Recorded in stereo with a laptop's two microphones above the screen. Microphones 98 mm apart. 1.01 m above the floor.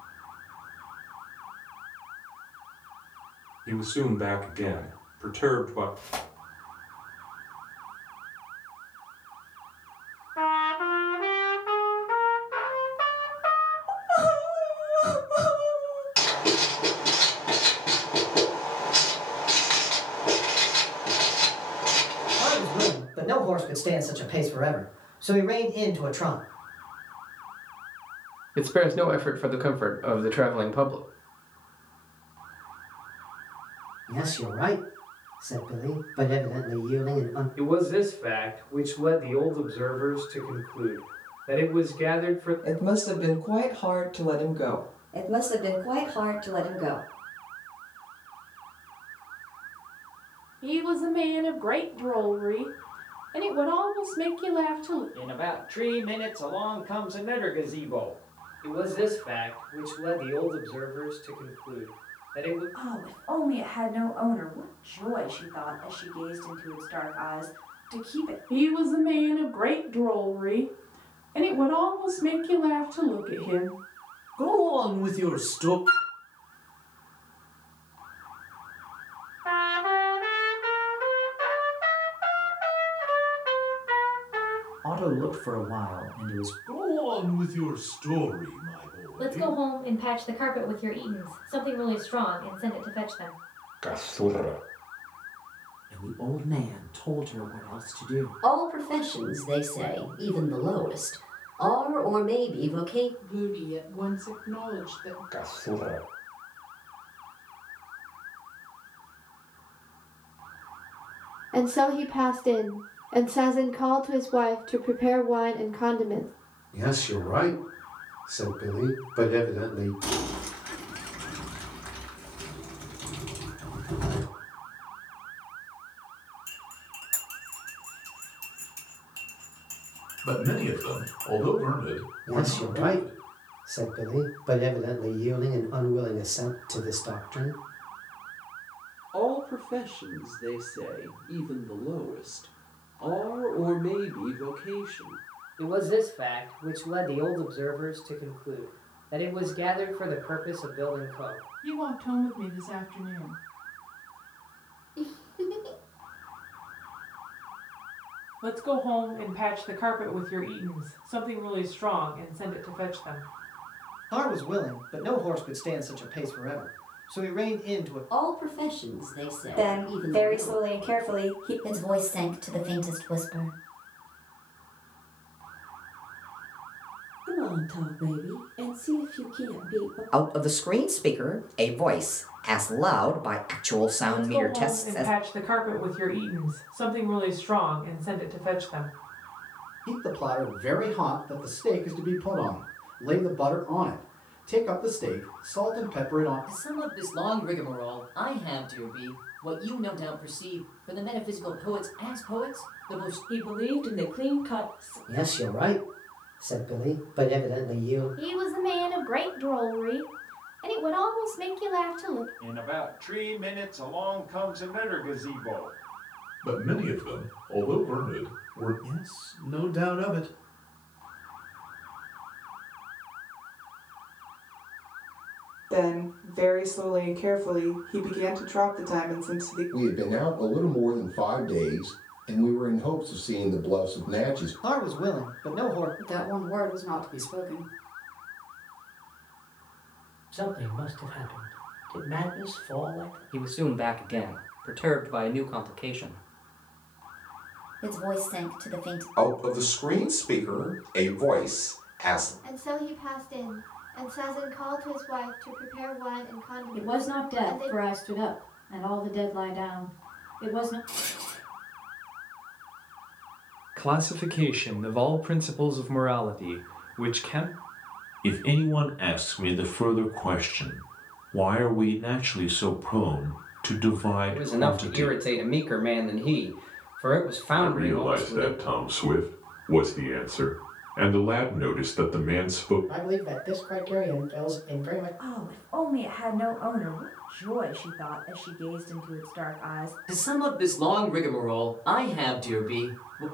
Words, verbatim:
He was soon back again, perturbed but but no horse could stand such a pace forever, so he reined in to a trot. It spares no effort for the comfort of the traveling public. Yes, you're right, said Billy, but evidently yielding an un- It was this fact which led the old observers to conclude that it was gathered for... It must have been quite hard to let him go. It must have been quite hard to let him go. He was a man of great drollery, and it would almost make you laugh to... In about three minutes along comes another gazebo. It was this fact which led the old observers to conclude that it would... Oh, if only it had no owner. What joy, she thought, as she gazed into its dark eyes, to keep it. He was a man of great drollery, and it would almost make you laugh to look at him. Go on with your stuff. Otto looked for a while into his... Go on with your story, my boy. Let's go home and patch the carpet with your Eatons, something really strong, and send it to fetch them. Casurra. And the old man told her what else to do. All professions, they say, even the lowest, are or may be vocation. Voodie at once acknowledged that... Casurra. And so he passed in, and Sazin called to his wife to prepare wine and condiments. Yes, you're right, said Billy, but evidently... But many of them, although learned, were Yes, you're right, said Billy, but evidently yielding an unwilling assent to this doctrine. All professions, they say, even the lowest, are or may be vocation. It was this fact which led the old observers to conclude that it was gathered for the purpose of building folk. You walked home with me this afternoon. Let's go home and patch the carpet with your Eatons, something really strong, and send it to fetch them. Har was willing, but no horse could stand such a pace forever. So he reined into it. All professions, they say. Then, even very the slowly and carefully, he... His voice sank to the faintest whisper. Come on, talk, baby, and see if you can't beat... Out of the screen speaker, a voice, as loud by actual sound Let's meter go tests home and as... patch the carpet with your Eatons, something really strong, and send it to fetch them. Heat the platter very hot that the steak is to be put on. Lay the butter on it. Take up the steak, salt and pepper it on. To sum up this long rigmarole, I have, dear B, what you no doubt perceive from the metaphysical poets as poets, the most... He believed in the clean cuts. Yes, you're right, said Billy, but evidently you... He was a man of great drollery, and it would almost make you laugh to look. In about three minutes along comes another gazebo. But many of them, although learned, were... Yes, no doubt of it. Then, very slowly and carefully, he began to drop the diamonds into the... We had been out a little more than five days, and we were in hopes of seeing the bluffs of Natchez. Har was willing, but no horse... That one word was not to be spoken. Something must have happened. Did madness fall like that? He was soon back again, perturbed by a new complication. His voice sank to the faint... Out of the screen speaker, a voice asked... And so he passed in. And Sazin called to his wife to prepare wine and condiments. It was not death, they... for I stood up, and all the dead lie down. It was not... Classification of all principles of morality, which can... If anyone asks me the further question, why are we naturally so prone to divide... It was enough quantity? To irritate a meeker man than he, for it was found... I realized that, Tom Swift, was the answer. And the lad noticed that the man spoke... I believe that this criterion fails in very much... Oh, if only it had no owner. What joy, she thought, as she gazed into its dark eyes. To sum up this long rigmarole, I have, dear B,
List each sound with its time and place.
3.7 s a man speaking: 30° right (ahead or behind), 0.9 m
6.0 s tearing paper: 15° left (ahead or behind), 1.4 m
10.4 s a trumpet: 40° left (ahead or behind), 0.6 m
13.9 s crying: 15° left (ahead or behind), 1.5 m
16.2 s writing: 15° left (ahead or behind), 1.7 m
22.4 s a man speaking: 40° right (ahead or behind), 1.2 m
28.6 s a man speaking: 15° right (ahead or behind), 0.6 m
34.1 s a man speaking: 45° right (ahead or behind), 1.5 m
37.6 s a man speaking: 35° right (ahead or behind), 1.7 m
42.6 s a woman speaking: 85° left, 1.0 m
45.1 s a woman speaking: 60° right (ahead or behind), 0.6 m
50.6 s a woman speaking: 55° right (ahead or behind), 0.5 m
55.1 s a man speaking: 60° left (ahead or behind), 0.9 m
58.6 s a man speaking: 5° left (ahead or behind), 1.8 m
62.7 s a woman speaking: 35° right (ahead or behind), 1.8 m
68.5 s a woman speaking: 25° right (ahead or behind), 1.2 m
74.4 s a man speaking: 30° right (ahead or behind), 0.7 m
75.9 s a flute: 65° left (ahead or behind), 0.6 m
79.5 s a trumpet: 35° right (ahead or behind), 1.7 m
84.8 s a man speaking: 35° right (ahead or behind), 0.6 m
86.7 s a man speaking: 10° right (ahead or behind), 1.5 m
89.2 s a woman speaking: 65° left (ahead or behind), 1.0 m
93.8 s a man speaking: 5° right (ahead or behind), 0.6 m
95.9 s a woman speaking: 15° right (ahead or behind), 0.9 m
98.4 s a woman speaking: 5° left (ahead or behind), 1.5 m
103.2 s a woman speaking: 40° left (ahead or behind), 1.1 m
105.3 s a man speaking: 40° left (ahead or behind), 0.5 m
111.5 s a woman speaking: 10° right (ahead or behind), 1.2 m
116.7 s a man speaking: 25° left (ahead or behind), 1.2 m
120.0 s crumpling: 20° right (ahead or behind), 1.7 m
126.5 s cutlery clinking: 35° right (ahead or behind), 1.1 m
130.2 s a man speaking: 30° left (ahead or behind), 1.2 m
132.3 s a man speaking: 35° right (ahead or behind), 0.6 m
139.1 s a woman speaking: centre (ahead or behind), 1.2 m
145.6 s a man speaking: 45° right (ahead or behind), 0.5 m
151.6 s a woman speaking: centre (ahead or behind), 1.7 m
155.0 s a giggle: 15° left (ahead or behind), 1.1 m
158.4 s a woman speaking: 40° right (ahead or behind), 1.7 m
164.1 s a man speaking: centre (ahead or behind), 0.7 m
168.1 s a woman speaking: 70° left (ahead or behind), 0.9 m
169.6 s a woman speaking: 20° right (ahead or behind), 1.4 m
171.6 s a woman speaking: 10° right (ahead or behind), 0.7 m
177.3 s a woman speaking: 45° right (ahead or behind), 0.5 m
180.1 s a man speaking: 5° right (ahead or behind), 0.7 m
184.1 s a woman speaking: 40° right (ahead or behind), 1.5 m
189.9 s a man speaking: 10° right (ahead or behind), 0.9 m
196.5 s a man speaking: 45° left (ahead or behind), 1.0 m
203.3 s a woman speaking: 15° left (ahead or behind), 1.7 m
205.1 s a man speaking: 60° right (ahead or behind), 0.8 m
208.2 s a woman speaking: 5° right (ahead or behind), 0.7 m
212.4 s a man speaking: 40° right (ahead or behind), 1.8 m
216.4 s a man speaking: 20° right (ahead or behind), 1.3 m
218.8 s a man speaking: 5° right (ahead or behind), 0.5 m
225.7 s a woman speaking: 55° right (ahead or behind), 1.1 m
229.7 s a man speaking: 55° left (ahead or behind), 0.6 m
234.6 s a man speaking: 50° left (ahead or behind), 0.6 m
236.0 s a woman speaking: 35° left (ahead or behind), 0.9 m
240.3 s a man speaking: 15° left (ahead or behind), 1.8 m
243.3 s a man speaking: 10° right (ahead or behind), 0.8 m
247.8 s a woman speaking: 15° left (ahead or behind), 0.8 m
249.2 s a man speaking: 25° left (ahead or behind), 1.2 m
252.4 s a woman speaking: 10° left (ahead or behind), 1.9 m
256.7 s a woman speaking: 20° left (ahead or behind), 1.6 m
260.9 s a rattle: 50° right (ahead or behind), 1.4 m
263.8 s a man speaking: 15° right (ahead or behind), 0.5 m
268.2 s a man speaking: 20° left (ahead or behind), 0.6 m
274.3 s a man speaking: 10° right (ahead or behind), 0.5 m
277.5 s a man speaking: 20° right (ahead or behind), 0.6 m
282.9 s a man speaking: 40° right (ahead or behind), 1.3 m
285.2 s a woman speaking: 25° right (ahead or behind), 0.6 m
290.1 s a man speaking: 10° left (ahead or behind), 1.4 m